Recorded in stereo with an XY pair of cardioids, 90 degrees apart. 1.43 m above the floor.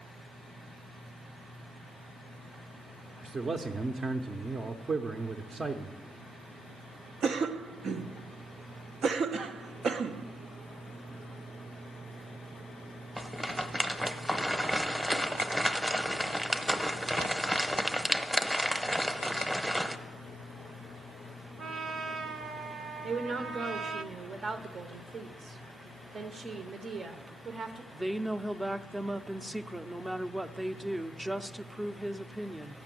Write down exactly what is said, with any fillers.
Mister Lessingham turned to me, all quivering with excitement. They would not go, she knew, without the golden fleece. Then she, Medea, would have to... They know he'll back them up in secret no matter what they do, just to prove his opinion.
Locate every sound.
3.2 s a man speaking: 40° right, 0.7 m
7.2 s a cough: 65° right, 0.5 m
13.2 s a rattle: 15° right, 0.9 m
21.6 s a trumpet: 65° right, 0.8 m
23.0 s a woman speaking: 55° right, 0.8 m
27.9 s a woman speaking: 20° right, 0.6 m